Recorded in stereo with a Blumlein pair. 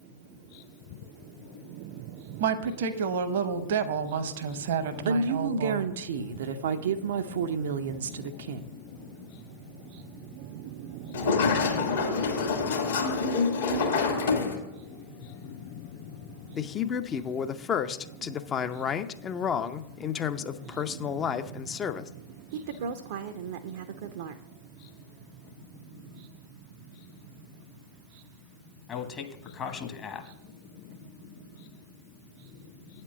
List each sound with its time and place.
2.4 s a woman speaking: 55° right, 0.8 m
5.0 s a woman speaking: 60° right, 0.5 m
11.1 s a sliding door: 65° left, 2 m
16.6 s a man speaking: 25° left, 0.6 m
22.5 s a woman speaking: 55° right, 0.6 m
28.9 s a man speaking: 30° left, 1.1 m